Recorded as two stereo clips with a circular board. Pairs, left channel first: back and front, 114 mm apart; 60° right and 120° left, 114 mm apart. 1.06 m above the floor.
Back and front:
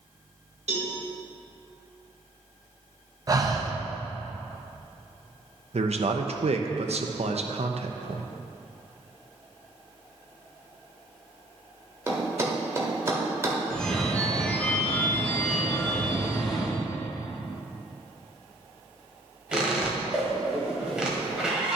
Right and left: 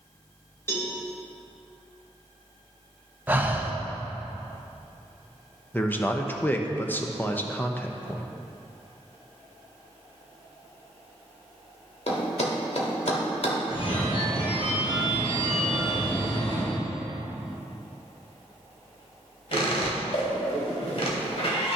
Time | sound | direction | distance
0.7 | a cowbell | 5° left | 2.0 m
3.3 | breathing | 50° left | 0.7 m
5.7 | a man speaking | 10° left | 0.7 m
12.1 | a thud | 65° right | 1.3 m
13.7 | a phone ringing | 95° right | 1.5 m
19.5 | a squeak | 80° right | 1.7 m